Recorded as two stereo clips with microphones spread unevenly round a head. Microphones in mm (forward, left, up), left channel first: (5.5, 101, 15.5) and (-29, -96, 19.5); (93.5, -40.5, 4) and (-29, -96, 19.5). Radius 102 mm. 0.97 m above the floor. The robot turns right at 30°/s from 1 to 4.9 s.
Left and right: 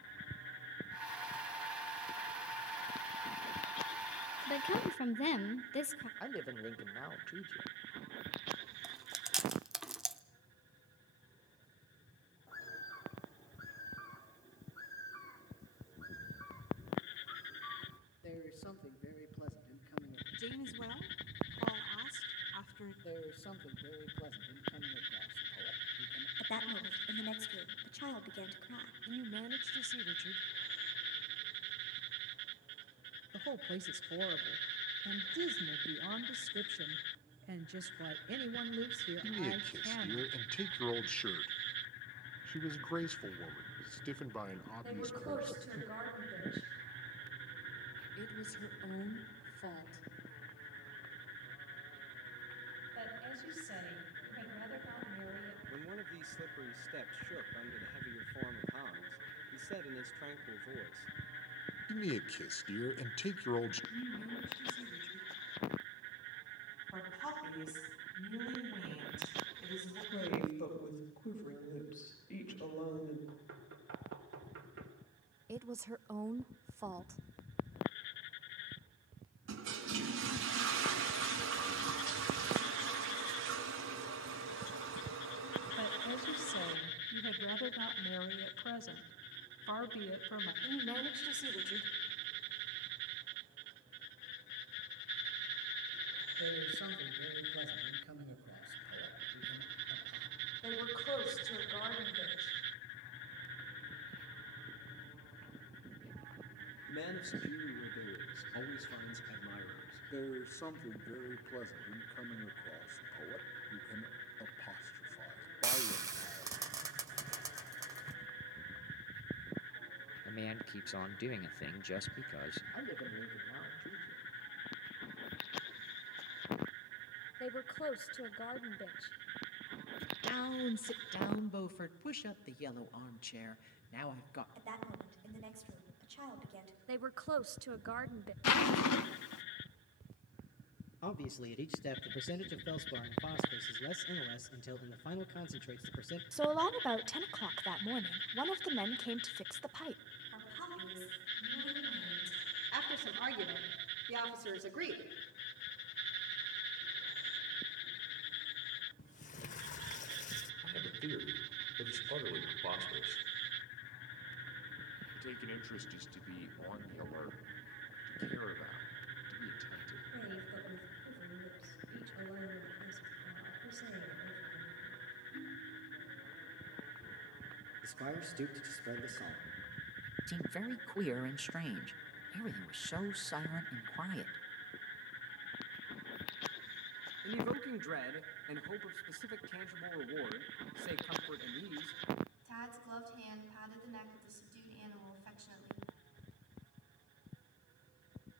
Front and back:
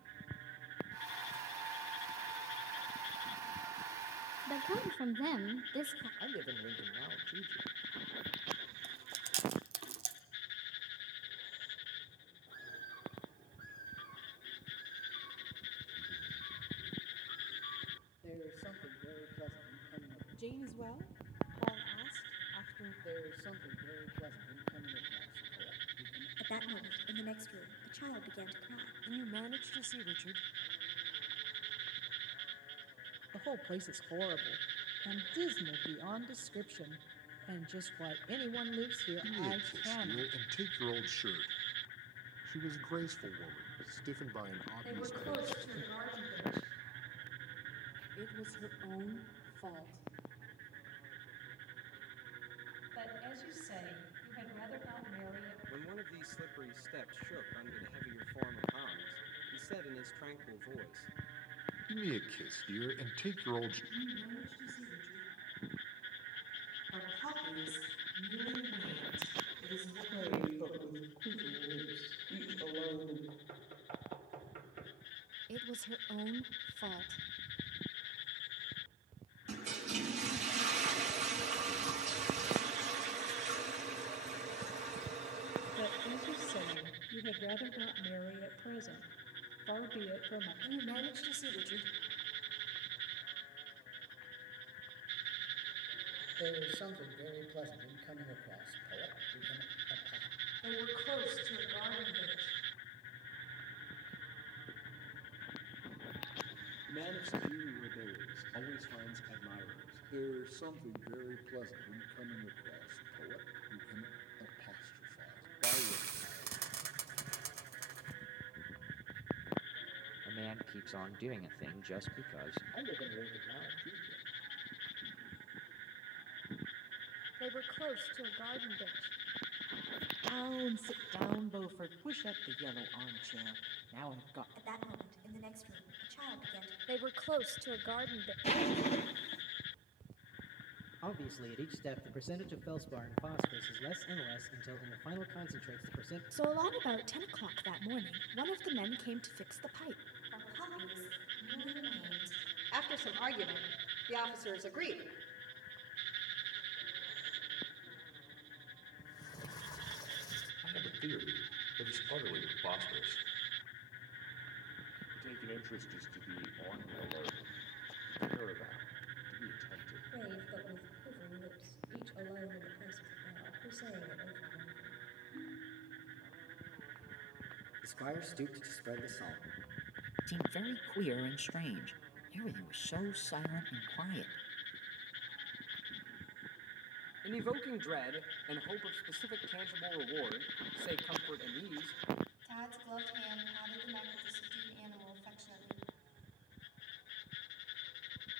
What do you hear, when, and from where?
4.5 s a woman speaking: 120° left, 0.8 m; by 6.1 s 135° left, 0.8 m
6.2 s a man speaking: 165° left, 1.0 m
8.8 s chewing: 175° left, 0.7 m
12.5 s a bird: 155° left, 3 m
18.2 s a man speaking: 100° left, 2.5 m
20.4 s a woman speaking: 75° left, 1.2 m
23.0 s a man speaking: 140° left, 1.2 m
26.4 s a woman speaking: 35° left, 1.7 m
29.1 s a woman speaking: 85° right, 0.5 m
33.3 s a woman speaking: 110° right, 0.9 m
39.2 s a man speaking: 155° left, 0.5 m
44.8 s a woman speaking: 165° right, 6 m
48.2 s a woman speaking: 125° left, 2 m
53.0 s a woman speaking: 150° right, 7 m
55.7 s a man speaking: 155° right, 0.9 m
61.9 s a man speaking: 80° left, 0.6 m
63.9 s a woman speaking: 135° left, 8.5 m
66.9 s a woman speaking: 175° left, 9.5 m
70.1 s a woman speaking: 135° left, 5.5 m
73.3 s knocking: 130° right, 3.5 m
75.5 s a woman speaking: 175° right, 0.6 m
79.5 s a toilet flushing: 125° right, 3 m
85.8 s a woman speaking: 65° left, 1.8 m
90.6 s a woman speaking: 175° left, 3.5 m
96.4 s a man speaking: 105° right, 4.5 m
100.6 s a woman speaking: 155° left, 6.5 m
106.8 s a man speaking: 105° left, 1.8 m
110.1 s a man speaking: 160° left, 1.6 m
115.6 s frying: 175° right, 2.5 m
120.2 s a man speaking: 115° left, 0.6 m
122.7 s a man speaking: 105° left, 2 m
127.4 s a woman speaking: 130° left, 0.7 m
130.0 s a woman speaking: 125° left, 1.2 m
134.6 s a woman speaking: 160° right, 5.5 m
136.9 s a woman speaking: 115° right, 0.8 m
138.4 s a zipper: 85° left, 1.2 m
141.0 s a man speaking: 95° left, 0.9 m
146.3 s a woman speaking: 175° left, 0.9 m
150.3 s a woman speaking: 125° right, 6.5 m
152.7 s a woman speaking: 135° right, 3.5 m
159.0 s a sliding door: 80° left, 0.7 m
160.6 s a man speaking: 160° right, 3.5 m
165.2 s a man speaking: 95° left, 1.6 m
170.1 s a woman speaking: 110° right, 6 m
175.3 s a ringtone: 140° right, 9 m
177.8 s a man speaking: 150° right, 2 m
180.3 s a man speaking: 10° right, 0.8 m
187.2 s a man speaking: 100° right, 1.5 m
192.4 s a woman speaking: 115° right, 7.5 m